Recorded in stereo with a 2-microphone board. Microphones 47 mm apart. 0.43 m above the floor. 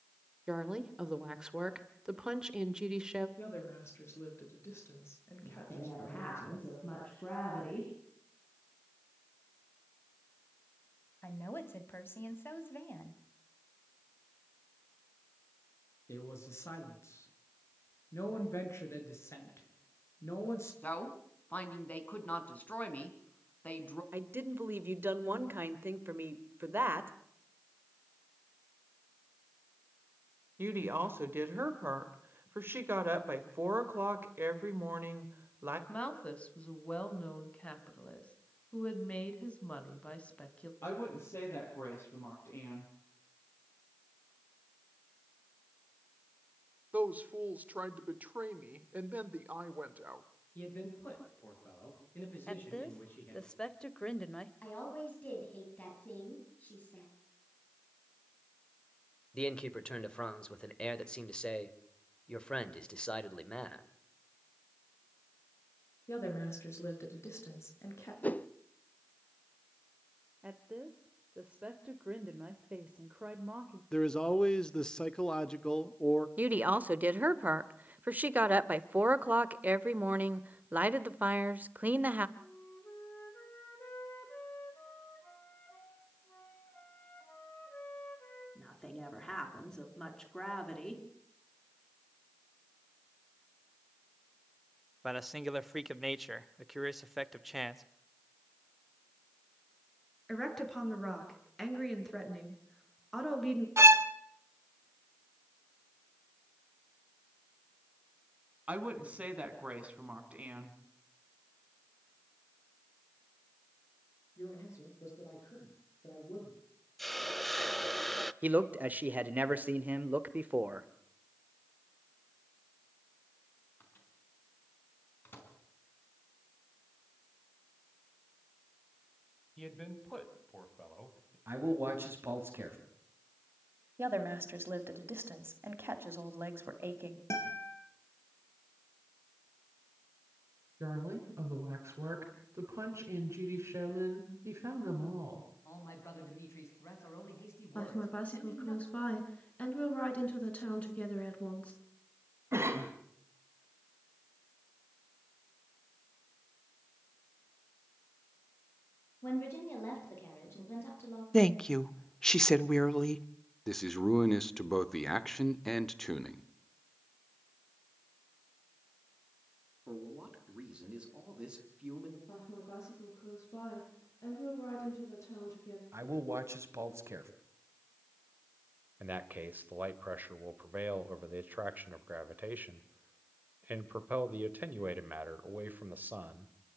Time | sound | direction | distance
0.5 | a woman speaking | 15° right (ahead or behind) | 1.7 m
3.4 | a woman speaking | 60° left (ahead or behind) | 7.5 m
5.4 | a woman speaking | 30° left (ahead or behind) | 9.5 m
11.2 | a woman speaking | 50° left (ahead or behind) | 3 m
16.1 | a man speaking | 65° left (ahead or behind) | 5.5 m
20.8 | a woman speaking | 35° left (ahead or behind) | 3.5 m
24.1 | a woman speaking | 50° right (ahead or behind) | 1.9 m
30.6 | a woman speaking | 50° right (ahead or behind) | 2 m
35.9 | a woman speaking | 25° left (ahead or behind) | 3 m
40.8 | a woman speaking | 60° left (ahead or behind) | 8.5 m
46.9 | a woman speaking | 35° right (ahead or behind) | 1.5 m
50.5 | a man speaking | 40° left (ahead or behind) | 8.5 m
52.5 | a woman speaking | 15° left (ahead or behind) | 1.4 m
54.6 | a woman speaking | 30° left (ahead or behind) | 9.5 m
59.3 | a man speaking | 20° left (ahead or behind) | 1.7 m
66.1 | a woman speaking | 70° left (ahead or behind) | 6.5 m
68.2 | a whoosh | 35° left (ahead or behind) | 0.6 m
70.4 | a woman speaking | 25° right (ahead or behind) | 1.3 m
73.9 | a man speaking | 15° left (ahead or behind) | 0.7 m
76.4 | a woman speaking | 35° right (ahead or behind) | 1.0 m
82.4 | a flute | 45° left (ahead or behind) | 6.5 m
88.5 | a woman speaking | 15° left (ahead or behind) | 4 m
95.0 | a man speaking | 5° right (ahead or behind) | 0.9 m
100.3 | a woman speaking | 5° left (ahead or behind) | 5.5 m
103.8 | a violin | 70° right (ahead or behind) | 1.3 m
108.7 | a woman speaking | 30° right (ahead or behind) | 4 m
114.4 | a man speaking | 85° left | 10 m
117.0 | a hiss | centre (ahead or behind) | 0.7 m
118.4 | a man speaking | 35° right (ahead or behind) | 1.1 m
123.8 | a microwave | 50° left (ahead or behind) | 4.5 m
129.6 | a man speaking | 10° left (ahead or behind) | 3.5 m
131.5 | a man speaking | 50° right (ahead or behind) | 3.5 m
134.0 | a woman speaking | 55° right (ahead or behind) | 3 m
137.3 | a guitar | 85° left | 4.5 m
140.8 | a woman speaking | 75° right (ahead or behind) | 4.5 m
145.7 | a man speaking | 70° left (ahead or behind) | 4 m
147.8 | a woman speaking | 30° left (ahead or behind) | 5 m
152.5 | a cough | 60° right (ahead or behind) | 3.5 m
159.2 | a woman speaking | 60° left (ahead or behind) | 8.5 m
161.3 | a woman speaking | 15° left (ahead or behind) | 0.8 m
163.7 | a man speaking | 5° left (ahead or behind) | 1.0 m
169.9 | a man speaking | 20° right (ahead or behind) | 5.5 m
172.3 | a woman speaking | 80° left | 8 m
175.9 | a man speaking | 70° right (ahead or behind) | 2.5 m
179.0 | a man speaking | 40° right (ahead or behind) | 1.5 m